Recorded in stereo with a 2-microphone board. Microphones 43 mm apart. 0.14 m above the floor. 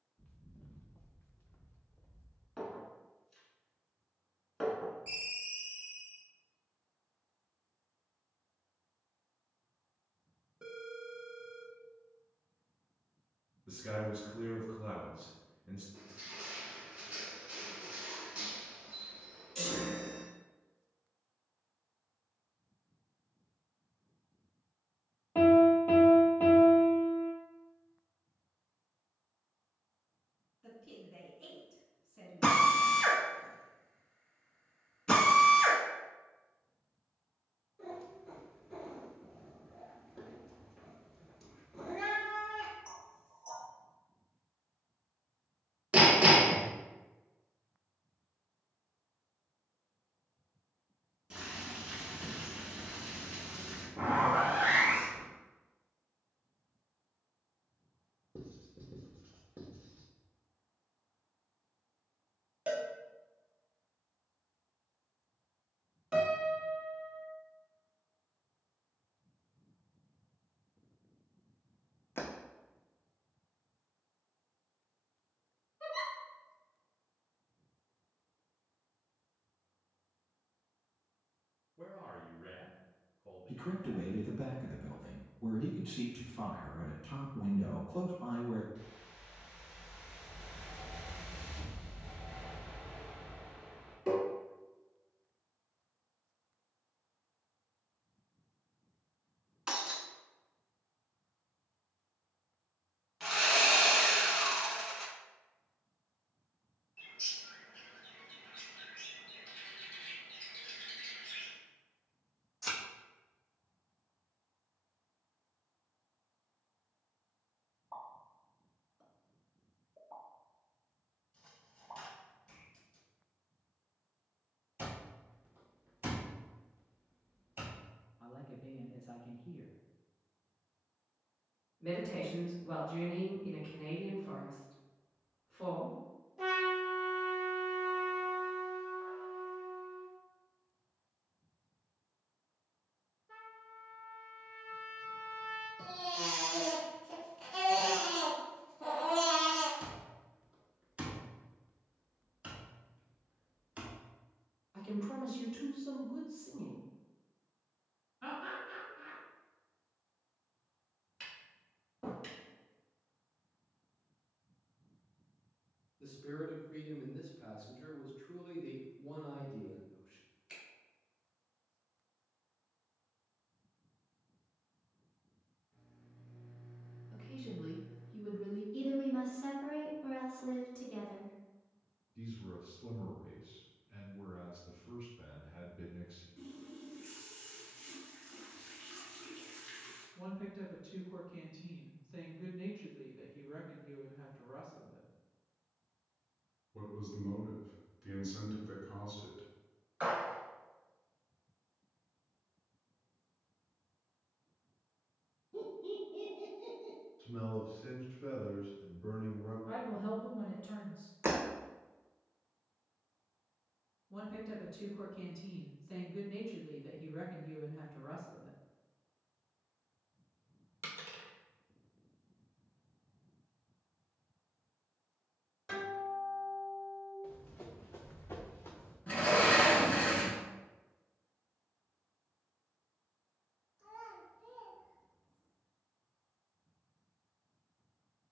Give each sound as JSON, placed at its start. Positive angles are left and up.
{"t": 0.2, "sound": "footsteps", "side_deg": 20, "distance_m": 0.7}
{"t": 2.6, "sound": "a clink", "side_deg": 10, "distance_m": 0.7}
{"t": 5.1, "sound": "a ringtone", "side_deg": -30, "distance_m": 1.1}
{"t": 10.6, "sound": "a phone ringing", "side_deg": -15, "distance_m": 0.6}
{"t": 13.7, "sound": "a man speaking", "side_deg": -20, "distance_m": 1.8}
{"t": 15.9, "sound": "crushing", "side_deg": -25, "distance_m": 1.0}
{"t": 19.6, "sound": "a chime", "side_deg": 10, "distance_m": 1.6}
{"t": 25.4, "sound": "a piano", "side_deg": 50, "distance_m": 0.6}
{"t": 30.6, "sound": "a woman speaking", "side_deg": -10, "distance_m": 1.2}
{"t": 32.4, "sound": "a drill", "side_deg": 20, "distance_m": 0.7}
{"t": 37.8, "sound": "a cat meowing", "side_deg": 0, "distance_m": 1.0}
{"t": 42.9, "sound": "knocking", "side_deg": -30, "distance_m": 1.0}
{"t": 45.9, "sound": "hammering", "side_deg": -30, "distance_m": 0.7}
{"t": 51.3, "sound": "boiling", "side_deg": -20, "distance_m": 1.0}
{"t": 54.0, "sound": "a zipper", "side_deg": -45, "distance_m": 0.8}
{"t": 58.4, "sound": "writing", "side_deg": -50, "distance_m": 0.7}
{"t": 62.7, "sound": "a cowbell", "side_deg": -35, "distance_m": 0.5}
{"t": 66.1, "sound": "a piano", "side_deg": -25, "distance_m": 0.6}
{"t": 72.2, "sound": "breaking glass", "side_deg": 70, "distance_m": 0.5}
{"t": 75.8, "sound": "a giggle", "side_deg": 20, "distance_m": 1.0}
{"t": 81.8, "sound": "a man speaking", "side_deg": 30, "distance_m": 1.9}
{"t": 83.5, "sound": "a man speaking", "side_deg": 10, "distance_m": 1.4}
{"t": 88.8, "sound": "a whoosh", "side_deg": -10, "distance_m": 1.0}
{"t": 94.1, "sound": "tapping", "side_deg": -5, "distance_m": 1.8}
{"t": 99.7, "sound": "breaking glass", "side_deg": -15, "distance_m": 0.6}
{"t": 103.2, "sound": "sawing", "side_deg": 0, "distance_m": 0.8}
{"t": 107.0, "sound": "a bird", "side_deg": 30, "distance_m": 0.8}
{"t": 112.6, "sound": "a thud", "side_deg": 5, "distance_m": 0.6}
{"t": 117.9, "sound": "a pop", "side_deg": -10, "distance_m": 0.8}
{"t": 121.3, "sound": "a dropped coin", "side_deg": 25, "distance_m": 1.5}
{"t": 124.8, "sound": "an alarm clock", "side_deg": -55, "distance_m": 1.1}
{"t": 128.2, "sound": "a man speaking", "side_deg": 10, "distance_m": 1.2}
{"t": 131.8, "sound": "a woman speaking", "side_deg": 5, "distance_m": 1.6}
{"t": 136.4, "sound": "a trumpet", "side_deg": -10, "distance_m": 0.8}
{"t": 143.3, "sound": "a trumpet", "side_deg": 10, "distance_m": 1.3}
{"t": 145.8, "sound": "a baby crying", "side_deg": 5, "distance_m": 1.1}
{"t": 149.8, "sound": "an alarm clock", "side_deg": -35, "distance_m": 0.6}
{"t": 154.7, "sound": "a woman speaking", "side_deg": -15, "distance_m": 1.1}
{"t": 158.2, "sound": "laughter", "side_deg": 0, "distance_m": 1.8}
{"t": 161.2, "sound": "tapping", "side_deg": 10, "distance_m": 1.4}
{"t": 166.0, "sound": "a man speaking", "side_deg": 20, "distance_m": 1.1}
{"t": 170.5, "sound": "a finger snap", "side_deg": -15, "distance_m": 1.4}
{"t": 175.7, "sound": "a microwave", "side_deg": 25, "distance_m": 1.6}
{"t": 177.1, "sound": "a woman speaking", "side_deg": -5, "distance_m": 1.2}
{"t": 178.7, "sound": "a woman speaking", "side_deg": 20, "distance_m": 1.1}
{"t": 182.2, "sound": "a man speaking", "side_deg": -20, "distance_m": 1.6}
{"t": 186.4, "sound": "a running tap", "side_deg": 25, "distance_m": 1.0}
{"t": 190.2, "sound": "a woman speaking", "side_deg": -25, "distance_m": 1.3}
{"t": 196.7, "sound": "a man speaking", "side_deg": -10, "distance_m": 1.2}
{"t": 200.0, "sound": "a gunshot", "side_deg": -30, "distance_m": 1.8}
{"t": 205.5, "sound": "laughter", "side_deg": 30, "distance_m": 1.9}
{"t": 207.2, "sound": "a man speaking", "side_deg": 20, "distance_m": 1.8}
{"t": 209.7, "sound": "a woman speaking", "side_deg": 35, "distance_m": 1.4}
{"t": 211.2, "sound": "breaking glass", "side_deg": -65, "distance_m": 0.7}
{"t": 214.1, "sound": "a woman speaking", "side_deg": 10, "distance_m": 1.0}
{"t": 220.8, "sound": "a dropped coin", "side_deg": -75, "distance_m": 0.6}
{"t": 225.7, "sound": "a guitar", "side_deg": 10, "distance_m": 1.8}
{"t": 227.2, "sound": "running footsteps", "side_deg": 25, "distance_m": 0.9}
{"t": 229.1, "sound": "a sliding door", "side_deg": 40, "distance_m": 0.7}
{"t": 233.8, "sound": "a child speaking", "side_deg": -20, "distance_m": 0.7}